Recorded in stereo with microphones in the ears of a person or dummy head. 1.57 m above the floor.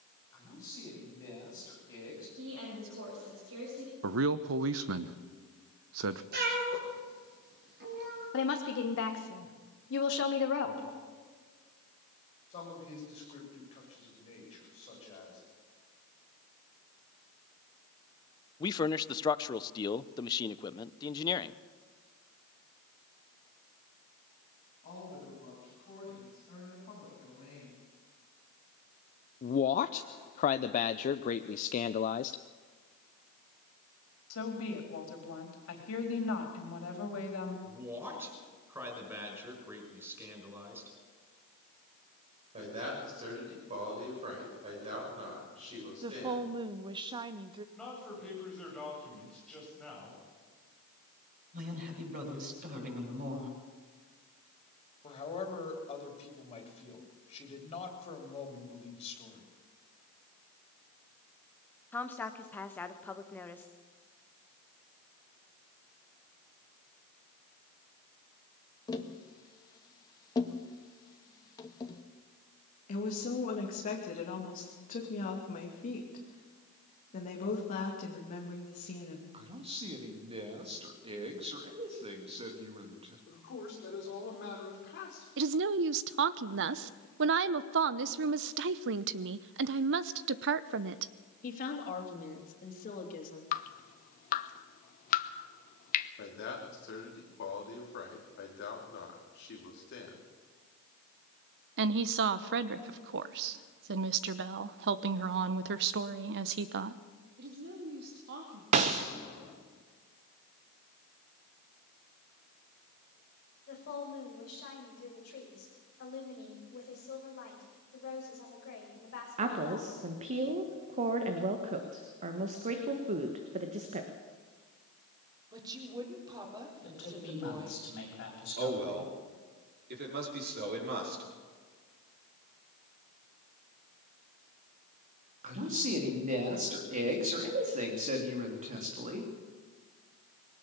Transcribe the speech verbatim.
A real policeman said, "But I must be getting back soon. You will show me the road." Some of his descriptive touches of nature, such as, "We furnish the structural steel, the machine equipment, the engineering." All of the above recordings are in the public domain. "What?" cried the Badger, greatly scandalized. "So be it, Walter Blunt. I hear thee not in whatever way thou..." "What?" cried the Badger, greatly scandalized. "By that asserted equality of right, I doubt not she will stand." The full moon was shining through... "Not for papers or documents, just now." "My unhappy brother is starving on the moor." For however other people might feel, she did not for a moment believe the story. Comstock has passed out of public notice. It was so unexpected, it almost took me off my feet. Then they both laughed and remembered the scene of... "I don't see any nest or eggs or anything," said Newland. "Of course, that is all a matter of past..." "It is no use talking thus. When I am a fawn, this room is stifling to me, and I must depart from it." He found arguments and syllogisms. "By that asserted equality of right, I doubt not she will stand." "And he saw Frederick, of course," said Mister Bell, helping her on with her story, as he thought. "It is no use talking." The full moon was shining through the trees, illuminating with a silver light the roses on the grave in the basket. Apples, some peel, cored, and well cooked, are most grateful food for the dyspeptic. "But you wouldn't, Papa." "It took me months to make that discovery." "Oh, well, if it must be so, it must." "I don't see any nest or eggs or anything," said Newland testily.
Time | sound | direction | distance
0.3 | a man speaking | 25° left (ahead or behind) | 8.5 m
2.4 | a woman speaking | 85° right | 6.5 m
4.0 | a man speaking | 70° right (ahead or behind) | 0.9 m
6.3 | a cat meowing | 60° right (ahead or behind) | 3.5 m
8.3 | a woman speaking | 75° left (ahead or behind) | 2.5 m
12.5 | a man speaking | 40° left (ahead or behind) | 7.5 m
18.6 | a man speaking | 20° left (ahead or behind) | 0.7 m
24.8 | a woman speaking | 45° left (ahead or behind) | 9.5 m
29.4 | a man speaking | 40° left (ahead or behind) | 0.6 m
34.3 | a woman speaking | 80° left | 4 m
37.6 | a man speaking | 20° right (ahead or behind) | 6 m
42.5 | a man speaking | 30° right (ahead or behind) | 8.5 m
46.0 | a woman speaking | 20° right (ahead or behind) | 0.7 m
47.8 | a man speaking | 10° left (ahead or behind) | 8.5 m
51.5 | a man speaking | 50° right (ahead or behind) | 7 m
55.0 | a man speaking | 30° left (ahead or behind) | 3 m
61.9 | a woman speaking | 15° left (ahead or behind) | 1.2 m
68.9 | tapping | 20° left (ahead or behind) | 1.6 m
72.9 | a woman speaking | 45° left (ahead or behind) | 2.5 m
79.3 | a man speaking | 25° right (ahead or behind) | 2.5 m
83.3 | a man speaking | 60° left (ahead or behind) | 5 m
85.4 | a woman speaking | 70° right (ahead or behind) | 0.8 m
91.4 | a woman speaking | 45° left (ahead or behind) | 2.5 m
93.5 | dripping | 45° left (ahead or behind) | 0.9 m
96.2 | a man speaking | 60° left (ahead or behind) | 4 m
101.8 | a woman speaking | 65° right (ahead or behind) | 0.8 m
107.4 | a woman speaking | 60° right (ahead or behind) | 2.5 m
108.7 | a gunshot | 30° right (ahead or behind) | 0.7 m
113.7 | a woman speaking | 55° left (ahead or behind) | 6.5 m
119.4 | a woman speaking | 35° right (ahead or behind) | 1.3 m
125.5 | a woman speaking | 25° right (ahead or behind) | 4 m
126.8 | a man speaking | 70° left (ahead or behind) | 7.5 m
128.6 | a man speaking | 60° right (ahead or behind) | 5 m
135.4 | a man speaking | 35° right (ahead or behind) | 3 m